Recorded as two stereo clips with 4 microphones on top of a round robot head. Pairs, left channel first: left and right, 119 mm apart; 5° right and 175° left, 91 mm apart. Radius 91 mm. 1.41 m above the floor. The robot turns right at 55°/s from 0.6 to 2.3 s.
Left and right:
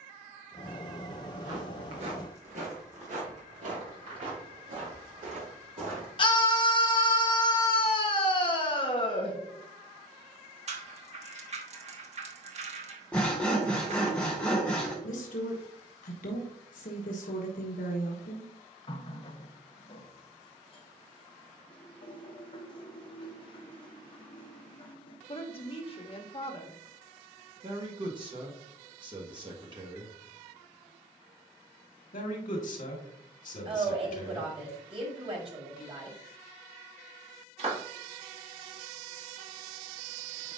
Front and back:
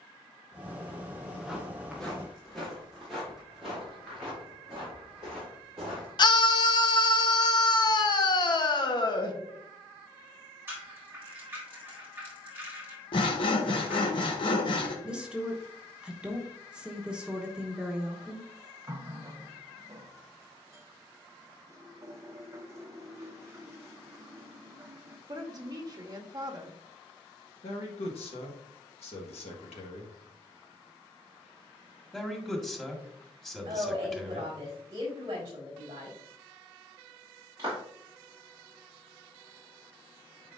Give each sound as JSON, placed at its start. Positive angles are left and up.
{"t": 1.2, "sound": "footsteps", "azimuth_deg": -85, "distance_m": 1.4}
{"t": 6.2, "sound": "a scream", "azimuth_deg": 35, "distance_m": 1.2}
{"t": 10.7, "sound": "a rattle", "azimuth_deg": -115, "distance_m": 1.3}
{"t": 13.1, "sound": "sawing", "azimuth_deg": 10, "distance_m": 0.9}
{"t": 15.0, "sound": "a woman speaking", "azimuth_deg": 95, "distance_m": 1.2}
{"t": 18.9, "sound": "a running tap", "azimuth_deg": 125, "distance_m": 0.7}
{"t": 25.3, "sound": "a woman speaking", "azimuth_deg": 130, "distance_m": 1.1}
{"t": 27.6, "sound": "a man speaking", "azimuth_deg": -30, "distance_m": 1.4}
{"t": 32.1, "sound": "a man speaking", "azimuth_deg": 80, "distance_m": 1.9}
{"t": 33.6, "sound": "a woman speaking", "azimuth_deg": -130, "distance_m": 4.0}
{"t": 37.6, "sound": "a clap", "azimuth_deg": -125, "distance_m": 2.5}